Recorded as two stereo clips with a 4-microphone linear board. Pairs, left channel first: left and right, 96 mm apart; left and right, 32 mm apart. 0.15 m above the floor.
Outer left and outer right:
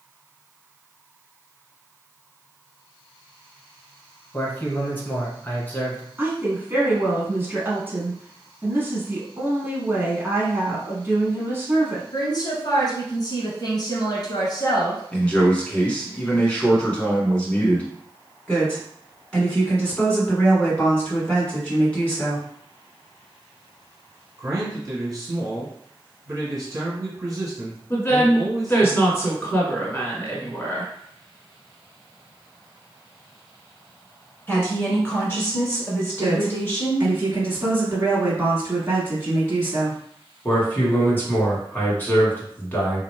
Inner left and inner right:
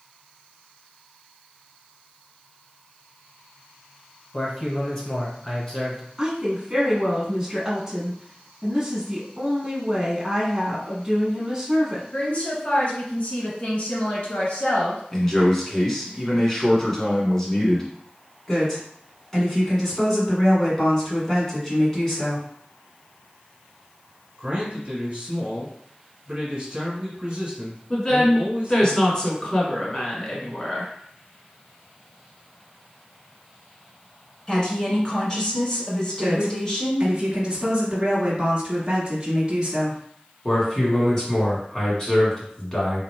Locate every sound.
4.3 s a man speaking: 20° left (ahead or behind), 1.2 m
6.2 s a woman speaking: 20° right (ahead or behind), 1.2 m
12.1 s a woman speaking: 45° left (ahead or behind), 1.4 m
15.1 s a man speaking: 15° left (ahead or behind), 1.2 m
18.5 s a woman speaking: 15° left (ahead or behind), 1.6 m
24.4 s a man speaking: 35° right (ahead or behind), 2.0 m
27.9 s a woman speaking: 25° left (ahead or behind), 1.3 m
34.5 s a woman speaking: 20° left (ahead or behind), 1.6 m
36.2 s a woman speaking: 20° right (ahead or behind), 1.2 m
40.5 s a man speaking: 20° left (ahead or behind), 1.3 m